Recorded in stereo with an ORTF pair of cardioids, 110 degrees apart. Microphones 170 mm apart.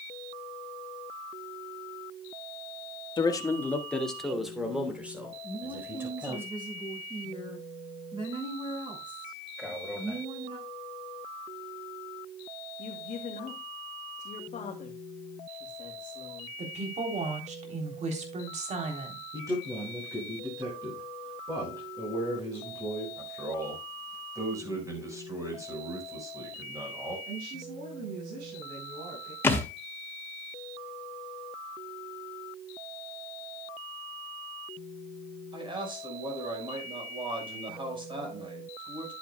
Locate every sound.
3.2 s a man speaking: 25° left, 1.4 m; by 6.4 s 15° right, 5 m
5.4 s a woman speaking: 25° right, 6.5 m
9.6 s a man speaking: 5° right, 6 m
12.8 s a woman speaking: 45° left, 2.5 m
16.6 s a woman speaking: 45° right, 3.5 m
19.3 s a man speaking: 20° right, 6 m
23.2 s a man speaking: 20° right, 5 m
27.3 s a woman speaking: 60° right, 6.5 m
29.4 s a thud: 15° left, 2.0 m
35.5 s a man speaking: 30° right, 5 m